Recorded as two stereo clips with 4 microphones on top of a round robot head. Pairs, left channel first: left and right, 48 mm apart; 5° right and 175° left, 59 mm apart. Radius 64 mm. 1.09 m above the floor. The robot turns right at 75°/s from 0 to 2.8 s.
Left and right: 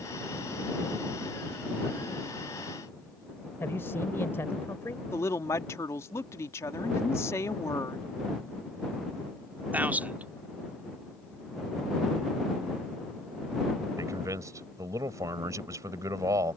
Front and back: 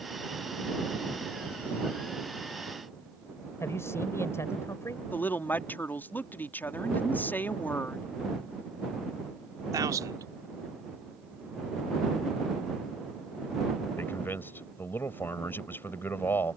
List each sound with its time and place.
3.6 s a man speaking: 40° left
5.1 s a woman speaking: 50° left
9.7 s a man speaking: 150° right
14.0 s a man speaking: 65° right